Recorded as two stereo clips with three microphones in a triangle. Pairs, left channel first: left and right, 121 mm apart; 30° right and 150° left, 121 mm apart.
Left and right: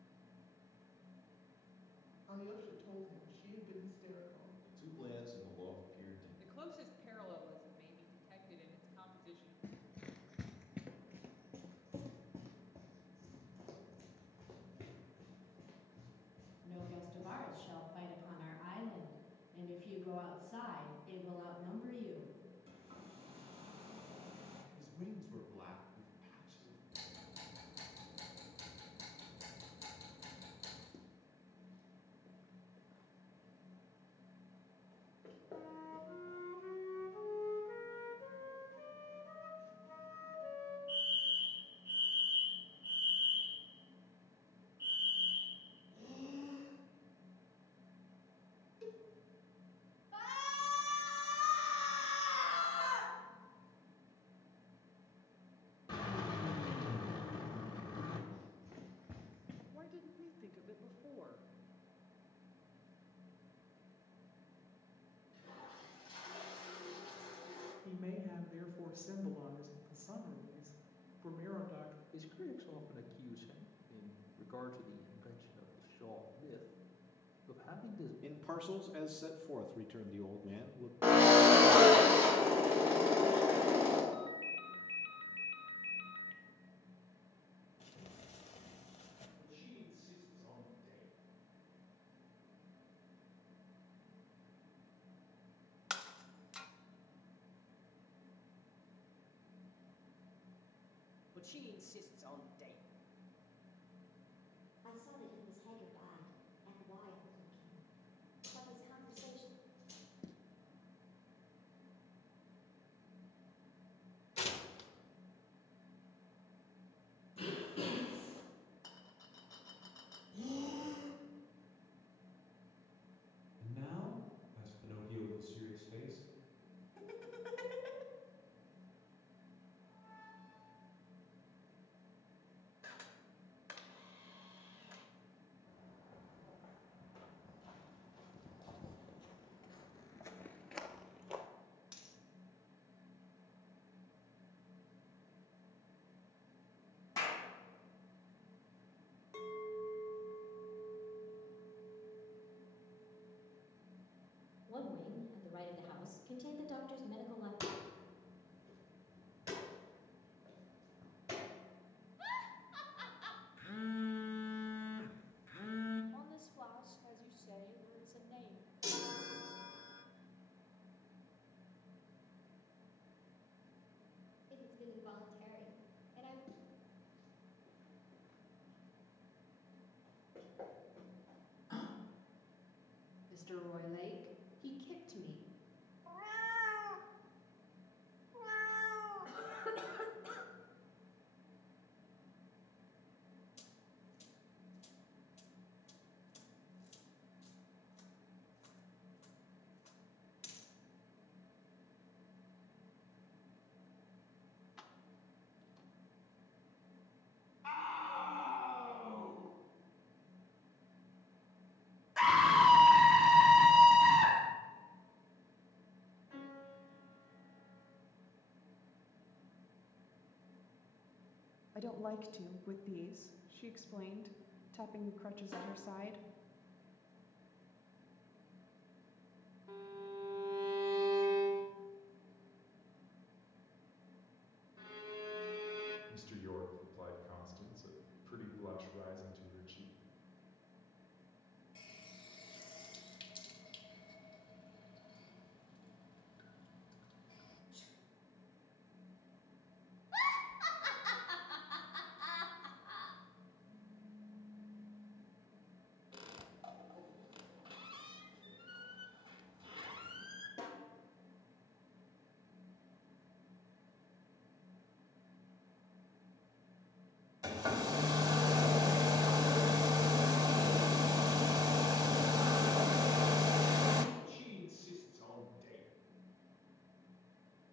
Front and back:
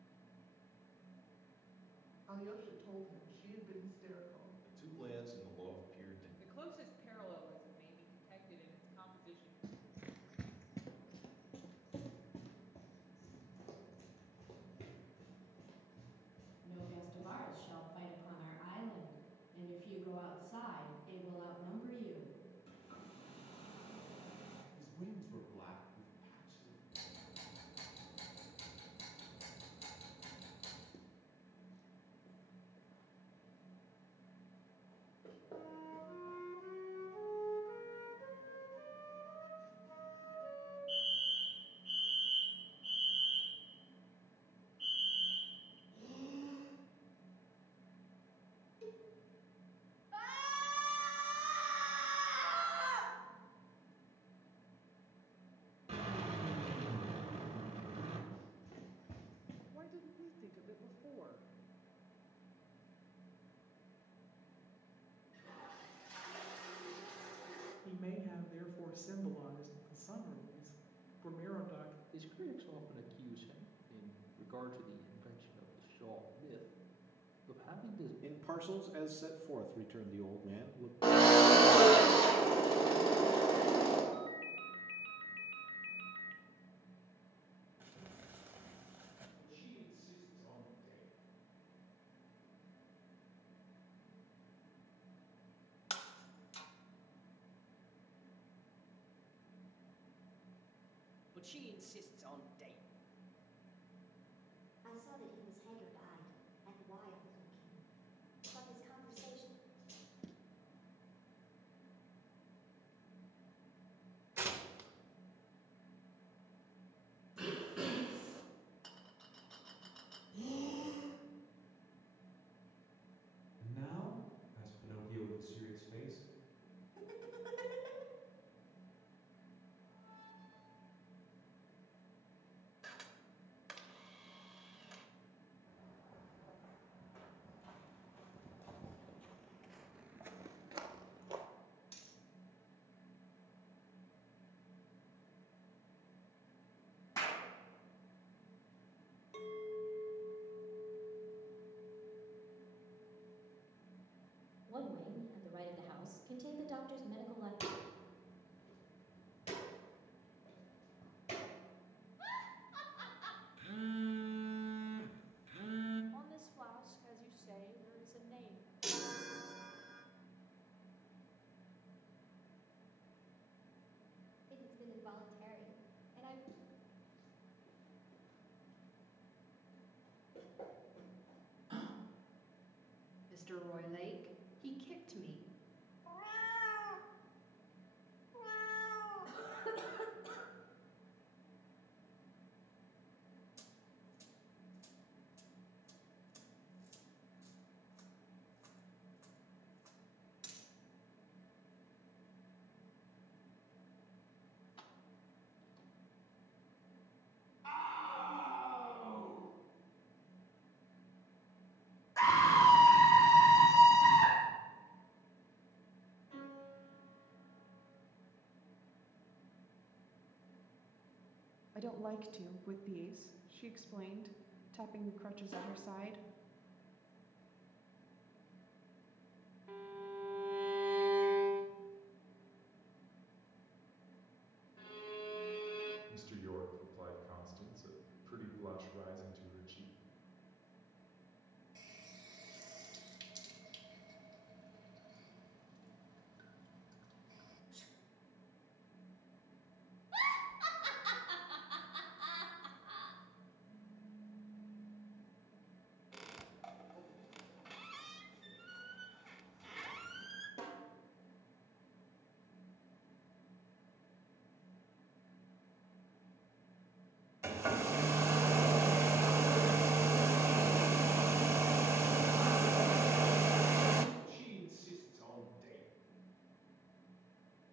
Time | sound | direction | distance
2.3 | a woman speaking | 75° left | 3 m
4.6 | a man speaking | 55° left | 1.8 m
6.4 | a woman speaking | 5° right | 1.0 m
9.6 | running footsteps | 150° left | 0.6 m
16.6 | a woman speaking | straight ahead | 4.5 m
22.7 | a hair dryer | 55° right | 1.9 m
24.7 | a man speaking | 5° right | 2 m
26.9 | ticking | 30° right | 3.5 m
30.9 | footsteps | 35° right | 1.5 m
35.5 | a flute | 25° left | 1.3 m
40.9 | a fire alarm | 130° right | 2 m
45.9 | breathing | 25° right | 4 m
48.8 | a cowbell | straight ahead | 1.8 m
50.1 | a shout | 75° left | 2.5 m
55.9 | a drill | 135° left | 1.6 m
58.3 | running footsteps | 40° right | 1.7 m
59.7 | a woman speaking | 170° right | 0.7 m
65.3 | a toilet flushing | 45° left | 2 m
67.8 | a woman speaking | 65° right | 1.2 m
72.1 | a man speaking | 135° left | 0.9 m
78.2 | a man speaking | 170° right | 0.7 m
81.0 | a drill | 30° right | 1.7 m
84.1 | a ringtone | 55° right | 0.9 m
87.8 | crumpling | 80° left | 0.9 m
89.4 | a man speaking | 25° right | 3 m
95.9 | breaking glass | 5° right | 0.6 m
101.3 | a man speaking | 60° left | 0.8 m
104.8 | a woman speaking | 60° left | 1.5 m
108.4 | a dropped coin | 25° right | 3.5 m
110.2 | footsteps | 60° left | 0.6 m
114.4 | tearing paper | 85° left | 0.9 m
117.4 | throat clearing | 65° left | 2.5 m
118.8 | a rattle | 50° left | 1.0 m
120.3 | breathing | 40° right | 1.8 m
123.6 | a man speaking | 55° right | 1.7 m
127.0 | laughter | 175° left | 1.7 m
129.8 | a squeak | 165° left | 1.4 m
132.8 | a camera shutter | 125° right | 1.2 m
135.7 | footsteps | 35° left | 3.5 m
141.9 | a dropped coin | 10° right | 1.3 m
147.2 | a clap | 30° left | 3 m
149.3 | a clink | 25° right | 0.9 m
154.7 | a woman speaking | 110° left | 1.8 m
157.6 | hammering | 30° right | 3 m
162.2 | a giggle | 10° right | 1.2 m
163.6 | a phone buzzing | 155° left | 0.6 m
166.1 | a woman speaking | 75° left | 1.0 m
168.8 | a chime | 125° right | 0.7 m
174.5 | a woman speaking | 80° left | 2.5 m
176.5 | footsteps | 5° right | 3 m
181.7 | a gasp | 140° left | 1.4 m
183.3 | a woman speaking | 50° left | 1.5 m
186.1 | a cat meowing | 50° right | 0.5 m
189.2 | a cough | 15° right | 1.6 m
193.6 | a dropped coin | 85° left | 1.1 m
200.4 | a dropped coin | 105° left | 1.4 m
204.8 | keys jangling | 5° right | 0.9 m
207.6 | a scream | 10° left | 4 m
212.2 | a scream | 10° right | 0.7 m
216.3 | a piano | 25° right | 4.5 m
221.8 | a woman speaking | 105° left | 0.7 m
225.5 | a snare drum | 10° right | 3.5 m
229.7 | a violin | 140° right | 0.6 m
234.8 | a violin | 50° right | 0.9 m
236.1 | a man speaking | 115° left | 1.8 m
241.8 | a running tap | 110° left | 0.7 m
247.7 | a sneeze | 55° left | 3 m
250.1 | a giggle | 140° left | 1.1 m
253.7 | a pop | 20° left | 3.5 m
256.1 | a squeak | 120° right | 0.6 m
260.6 | a snare drum | 30° left | 2.5 m
267.4 | a hair dryer | 145° right | 0.7 m
274.1 | a man speaking | 80° left | 3 m